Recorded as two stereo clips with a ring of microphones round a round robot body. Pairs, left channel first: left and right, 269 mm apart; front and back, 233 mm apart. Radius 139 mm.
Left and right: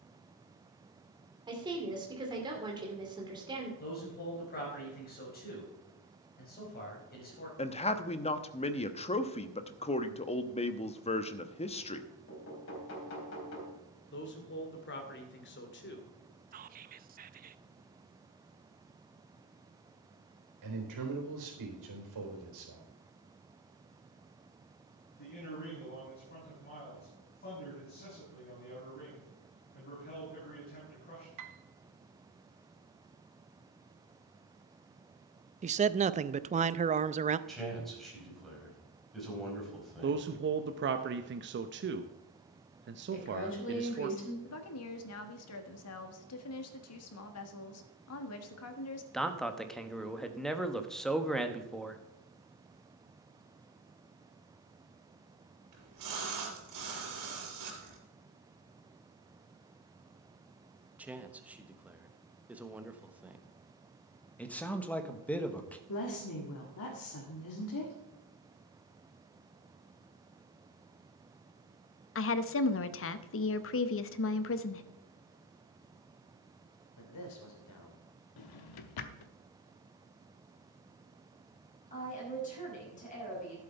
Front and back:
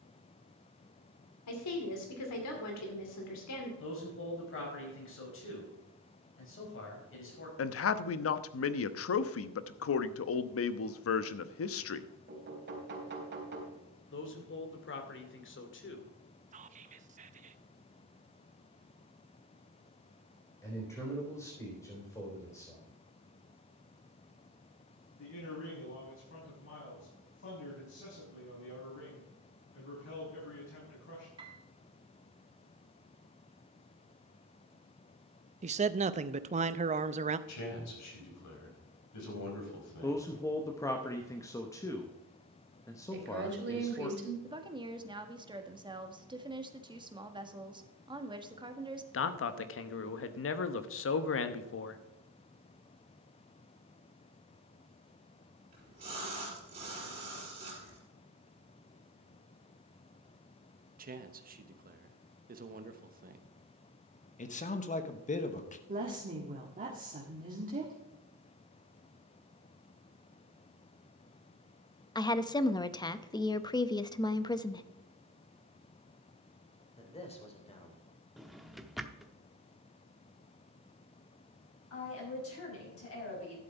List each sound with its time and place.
1.5 s a woman speaking: 15° right, 2.5 m
3.8 s a man speaking: 30° left, 5.5 m
7.6 s a man speaking: 20° left, 0.9 m
12.3 s knocking: 135° left, 3.5 m
14.1 s a man speaking: 40° left, 2 m
16.5 s whispering: 135° right, 0.6 m
20.6 s a man speaking: 80° right, 4 m
25.2 s a man speaking: 30° left, 5.5 m
31.4 s a piano: 110° right, 1.1 m
35.6 s a man speaking: 140° right, 0.5 m
37.5 s a man speaking: straight ahead, 5 m
40.0 s a man speaking: 70° right, 0.7 m
43.1 s a woman speaking: 135° left, 4 m
44.4 s a woman speaking: 110° left, 1.6 m
49.1 s a man speaking: straight ahead, 1.1 m
55.7 s a splash: 110° right, 4.5 m
61.0 s a man speaking: 170° right, 1.1 m
64.4 s a man speaking: 10° left, 1.2 m
65.9 s a woman speaking: 125° left, 1.7 m
72.2 s a woman speaking: 70° left, 0.8 m
77.0 s a man speaking: 65° left, 3 m
78.4 s a drawer: 90° left, 0.9 m
81.9 s a woman speaking: 25° left, 5.5 m